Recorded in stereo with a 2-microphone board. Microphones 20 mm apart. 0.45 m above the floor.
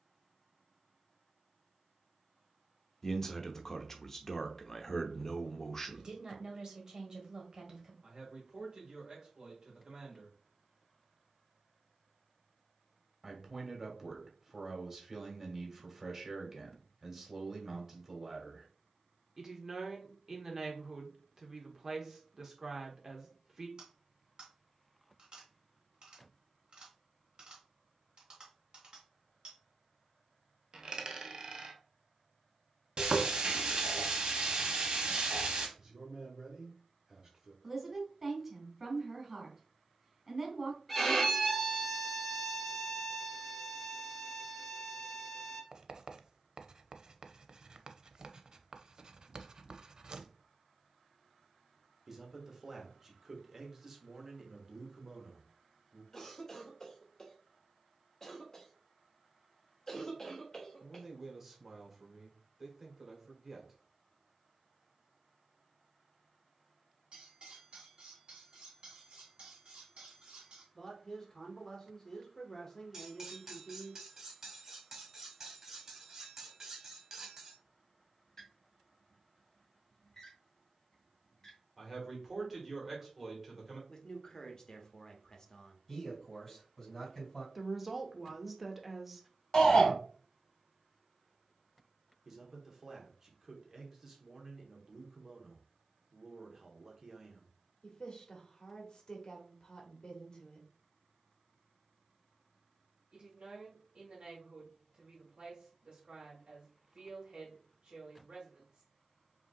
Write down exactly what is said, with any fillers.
The inside of the cottage was dark, and I heard no motion. I did not notice her change of look and of... Com I have reported your exploit to the commander. I pointed upward, for I was feeling the need for fresh air again, and slowly mounted the ladder. It is known in the neighborhood to be the place described as Fig... Is your man ready? Asked Phil. Elizabeth thanked him from her heart, and then walked... He's up at the flat. She cooked eggs this morning in a blue kimono. And when they win a smile for me, they think that I forget. But his convalescence is progressing, and if he continues... I have reported your exploit to the command. With new courage, therefore, I pressed on. He, of course, was not confined. The result was that as... He's up at the flat. She cooked eggs this morning in a blue kimono. Lord, how lucky I am. He fished a hard stick out of the pot and bit into it. It is known in the neighborhood to be the place described as Fieldhead Shirley's residence.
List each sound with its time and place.
3.0 s a man speaking: 20° left (ahead or behind), 0.7 m
6.0 s a woman speaking: 35° right (ahead or behind), 1.6 m
8.0 s a man speaking: 45° right (ahead or behind), 1.8 m
13.2 s a man speaking: 20° right (ahead or behind), 1.7 m
19.4 s a woman speaking: 25° right (ahead or behind), 1.2 m
23.8 s cutlery clinking: 50° right (ahead or behind), 2.5 m
30.7 s a dropped coin: 45° right (ahead or behind), 1.0 m
33.0 s frying: 55° right (ahead or behind), 1.1 m
35.8 s a man speaking: 25° right (ahead or behind), 1.4 m
37.6 s a woman speaking: 15° right (ahead or behind), 2 m
40.9 s a violin: 5° left (ahead or behind), 1.7 m
45.7 s writing: 45° right (ahead or behind), 0.6 m
52.1 s a man speaking: 20° right (ahead or behind), 1.2 m
56.1 s a cough: 25° left (ahead or behind), 1.2 m
60.8 s a man speaking: 15° right (ahead or behind), 1.7 m
67.1 s cutlery clinking: 60° right (ahead or behind), 2 m
70.8 s a man speaking: 25° left (ahead or behind), 0.9 m
72.9 s cutlery clinking: 25° right (ahead or behind), 1.5 m
77.7 s a squeak: 15° left (ahead or behind), 2 m
81.8 s a man speaking: 10° right (ahead or behind), 1.9 m
83.9 s a man speaking: 35° left (ahead or behind), 1.0 m
85.9 s a man speaking: 5° left (ahead or behind), 3 m
87.5 s a woman speaking: 5° right (ahead or behind), 0.9 m
89.5 s a shout: 35° left (ahead or behind), 2.5 m
92.2 s a man speaking: 25° right (ahead or behind), 1.2 m
97.8 s a woman speaking: 45° left (ahead or behind), 1.3 m
103.1 s a woman speaking: 60° right (ahead or behind), 2.5 m